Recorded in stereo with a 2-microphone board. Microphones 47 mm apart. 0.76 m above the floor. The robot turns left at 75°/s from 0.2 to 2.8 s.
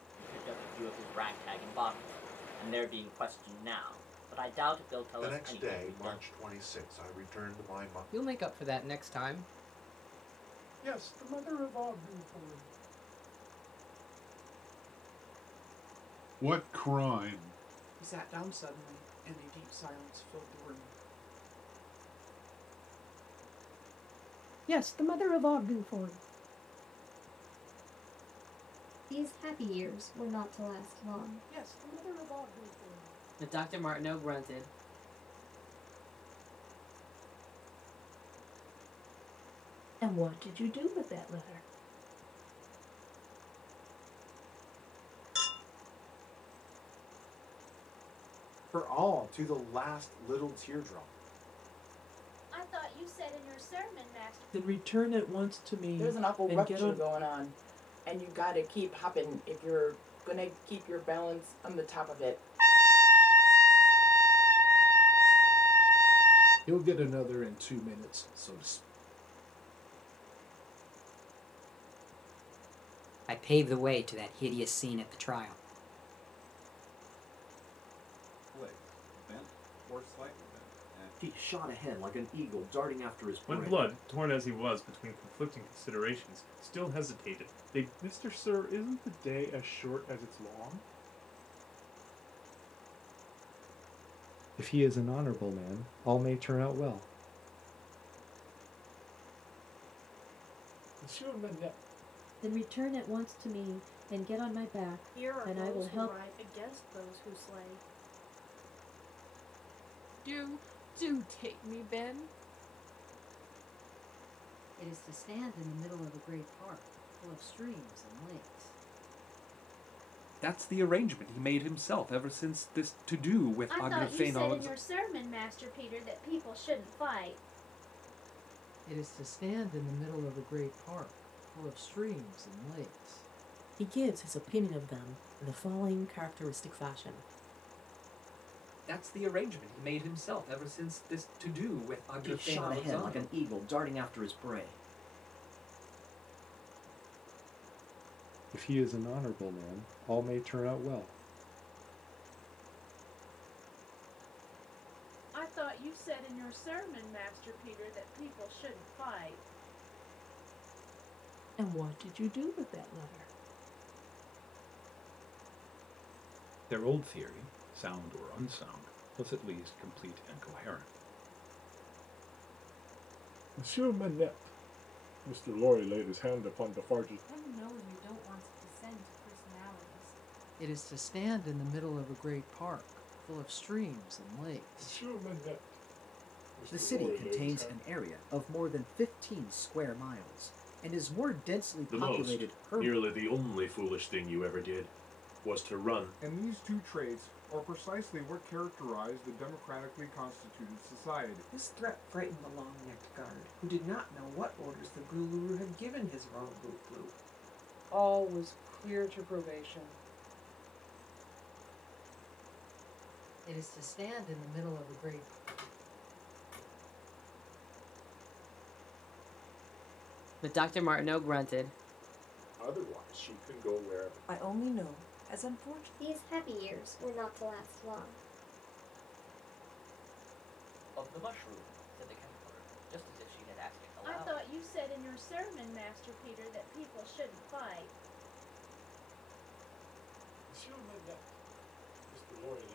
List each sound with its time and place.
0.2 s a man speaking: 45° left (ahead or behind), 1.3 m; by 6.2 s 45° right (ahead or behind), 1.3 m
5.2 s a man speaking: 15° left (ahead or behind), 3 m
8.1 s a man speaking: 5° right (ahead or behind), 0.7 m
10.8 s a man speaking: 15° left (ahead or behind), 3 m
16.4 s a man speaking: 30° right (ahead or behind), 0.5 m
18.0 s a woman speaking: 35° left (ahead or behind), 1.7 m
24.7 s a man speaking: 25° left (ahead or behind), 0.7 m
29.1 s a woman speaking: 5° left (ahead or behind), 2.5 m
31.5 s a man speaking: 10° left (ahead or behind), 2.0 m
33.4 s a man speaking: 20° left (ahead or behind), 1.6 m
40.0 s a woman speaking: 35° left (ahead or behind), 1.4 m
45.4 s a clink: 5° right (ahead or behind), 1.6 m
48.7 s a man speaking: 30° left (ahead or behind), 1.6 m
52.5 s a woman speaking: 10° left (ahead or behind), 2.5 m
54.5 s a woman speaking: 5° left (ahead or behind), 1.3 m
56.0 s a woman speaking: 35° left (ahead or behind), 1.9 m
62.6 s a trumpet: 65° right (ahead or behind), 0.9 m
66.7 s a man speaking: 25° right (ahead or behind), 0.7 m
73.3 s a man speaking: centre (ahead or behind), 0.8 m
78.5 s a man speaking: 45° left (ahead or behind), 1.8 m
81.2 s a man speaking: 45° right (ahead or behind), 1.3 m
83.5 s a man speaking: 10° left (ahead or behind), 0.8 m
88.0 s a man speaking: 55° left (ahead or behind), 0.8 m
94.6 s a man speaking: 10° left (ahead or behind), 0.6 m
101.0 s a man speaking: 5° left (ahead or behind), 2.5 m
102.4 s a woman speaking: 20° right (ahead or behind), 1.1 m
105.2 s a woman speaking: 45° left (ahead or behind), 1.5 m
110.2 s a woman speaking: 30° left (ahead or behind), 0.6 m
114.8 s a woman speaking: 15° left (ahead or behind), 1.5 m
120.4 s a man speaking: 40° left (ahead or behind), 0.7 m
123.7 s a woman speaking: 20° left (ahead or behind), 2.0 m
128.9 s a woman speaking: centre (ahead or behind), 0.8 m
133.8 s a woman speaking: 5° left (ahead or behind), 0.8 m
138.9 s a man speaking: 15° left (ahead or behind), 2 m
142.2 s a man speaking: 10° right (ahead or behind), 1.3 m
148.5 s a man speaking: 5° right (ahead or behind), 0.5 m
155.3 s a woman speaking: 35° left (ahead or behind), 1.3 m
161.6 s a woman speaking: centre (ahead or behind), 0.6 m
166.7 s a man speaking: 30° right (ahead or behind), 0.7 m
173.6 s a man speaking: 35° right (ahead or behind), 0.8 m
177.3 s a woman speaking: 35° left (ahead or behind), 1.1 m
180.6 s a woman speaking: 5° left (ahead or behind), 0.5 m
184.8 s a man speaking: 30° left (ahead or behind), 2.5 m
186.7 s a man speaking: 35° left (ahead or behind), 0.7 m
191.9 s a man speaking: 35° left (ahead or behind), 1.4 m
196.2 s a man speaking: 45° left (ahead or behind), 2.5 m
201.5 s a woman speaking: 40° left (ahead or behind), 1.6 m
207.9 s a woman speaking: 10° left (ahead or behind), 2.5 m
213.4 s a woman speaking: 5° left (ahead or behind), 3 m
215.5 s a cupboard door: 30° left (ahead or behind), 3 m
220.4 s a man speaking: 20° left (ahead or behind), 0.5 m
222.6 s a man speaking: 20° left (ahead or behind), 2.5 m
224.3 s a woman speaking: 50° left (ahead or behind), 0.8 m
226.0 s a woman speaking: 40° left (ahead or behind), 2 m
231.0 s a man speaking: 30° left (ahead or behind), 2.5 m
234.0 s a woman speaking: 20° left (ahead or behind), 2 m
240.5 s a man speaking: 10° left (ahead or behind), 3 m